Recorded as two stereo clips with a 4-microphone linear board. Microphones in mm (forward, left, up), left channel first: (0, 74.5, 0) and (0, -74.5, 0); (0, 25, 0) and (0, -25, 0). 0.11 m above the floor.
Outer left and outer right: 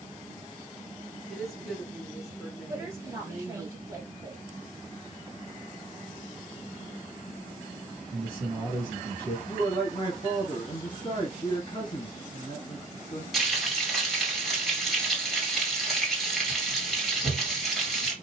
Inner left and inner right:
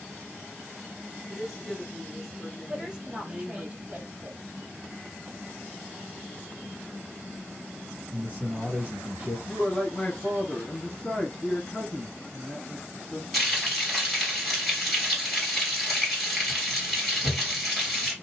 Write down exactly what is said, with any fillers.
Quitters cannot be trained to play quick. And the sonatas you can kick. You are like my father, and besides, we are cousins. And that makes the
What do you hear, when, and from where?
1.3 s a woman speaking: centre (ahead or behind), 1.5 m; by 3.7 s 5° right (ahead or behind), 1.6 m
2.7 s a woman speaking: 20° right (ahead or behind), 2.5 m
8.1 s a man speaking: 20° right (ahead or behind), 2.5 m
9.5 s a man speaking: 35° left (ahead or behind), 1.3 m
13.3 s frying: centre (ahead or behind), 2 m